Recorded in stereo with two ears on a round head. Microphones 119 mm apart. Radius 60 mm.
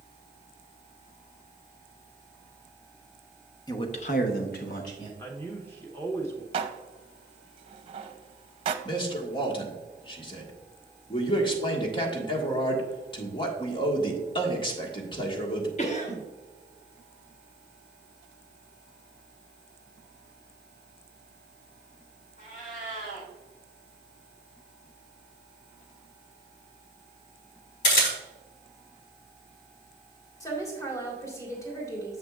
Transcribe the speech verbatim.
It would tire them too much. Yeah. I knew she always would. Mister Walton, she said, will you explain to Captain Everard to what we owe the unexpected pleasure of a... So Miss Carlyle proceeded to her duties.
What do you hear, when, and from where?
3.7 s a man speaking: 30° left (ahead or behind), 1.0 m; by 5.1 s 55° left (ahead or behind), 1.6 m
5.2 s a man speaking: 20° left (ahead or behind), 0.8 m
6.5 s dishes clattering: 40° right (ahead or behind), 0.7 m
8.8 s a man speaking: 40° left (ahead or behind), 1.6 m
15.8 s a cough: 50° left (ahead or behind), 1.6 m
22.4 s a cat meowing: 70° left (ahead or behind), 2.5 m
27.8 s a camera shutter: 70° left (ahead or behind), 2.5 m
30.4 s a woman speaking: 25° left (ahead or behind), 1.7 m